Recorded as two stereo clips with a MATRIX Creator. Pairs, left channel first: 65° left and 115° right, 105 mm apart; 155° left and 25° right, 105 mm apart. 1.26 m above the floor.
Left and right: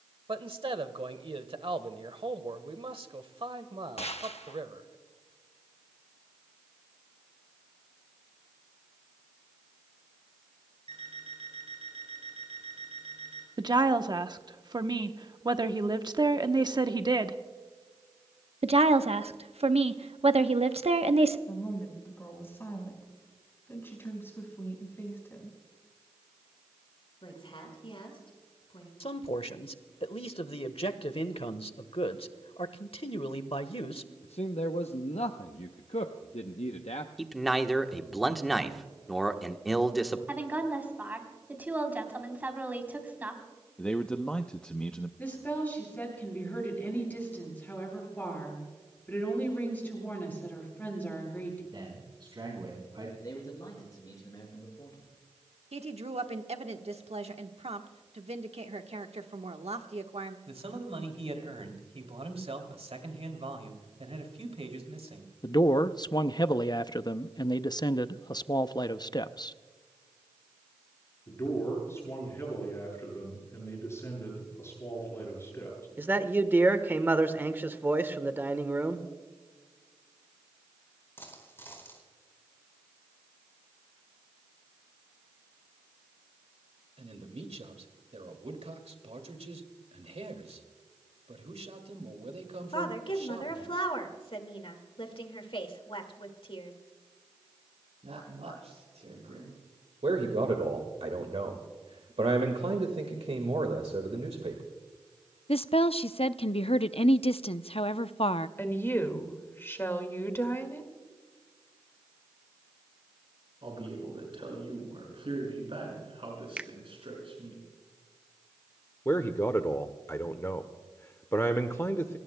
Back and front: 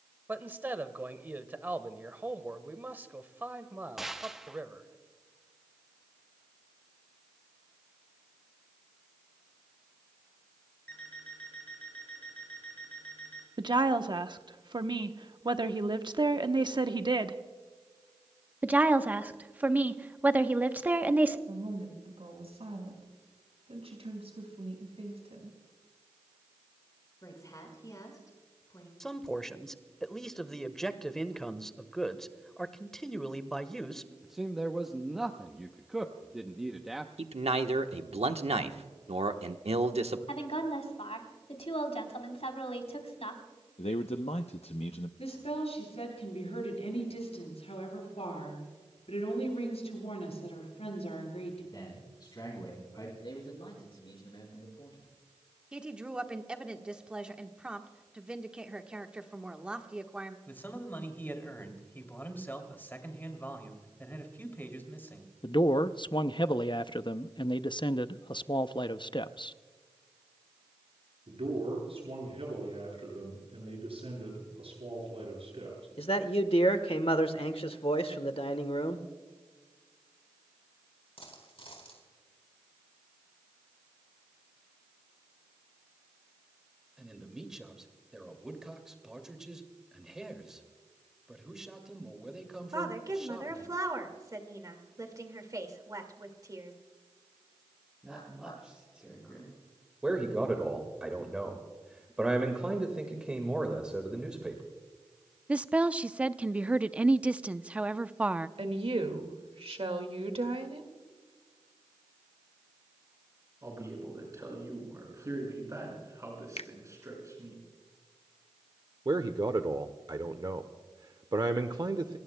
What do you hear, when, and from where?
0.3 s a man speaking: 90° right, 1.1 m
4.0 s a gunshot: 65° left, 1.0 m
10.9 s an alarm clock: 125° right, 8 m
13.6 s a woman speaking: 65° right, 0.9 m
18.6 s a woman speaking: 95° right, 0.9 m
21.5 s a woman speaking: straight ahead, 5 m
27.2 s a woman speaking: 105° left, 5 m
29.0 s a man speaking: 70° left, 1.1 m
34.2 s a man speaking: 65° left, 0.7 m
37.2 s a man speaking: 25° right, 1.1 m
40.3 s a woman speaking: 175° left, 3.5 m
43.8 s a man speaking: 145° left, 0.6 m
45.2 s a woman speaking: 140° left, 8.5 m
51.7 s a man speaking: 155° right, 3.5 m
53.2 s a man speaking: 120° left, 4.5 m
55.7 s a woman speaking: 105° right, 1.2 m
60.5 s a man speaking: 130° right, 3 m
65.4 s a man speaking: 115° left, 0.5 m
71.3 s a man speaking: straight ahead, 8.5 m
76.0 s a man speaking: straight behind, 1.1 m
81.2 s a dropped coin: 135° left, 4 m
87.0 s a man speaking: 105° right, 2.5 m
92.7 s a woman speaking: 35° left, 2 m
98.0 s a woman speaking: 110° right, 9.5 m
100.0 s a man speaking: 100° right, 1.7 m
105.5 s a woman speaking: 55° left, 0.5 m
108.6 s a woman speaking: straight ahead, 1.9 m
113.6 s a man speaking: 80° right, 5.5 m
116.6 s a finger snap: 170° left, 0.5 m
119.0 s a man speaking: 10° left, 0.8 m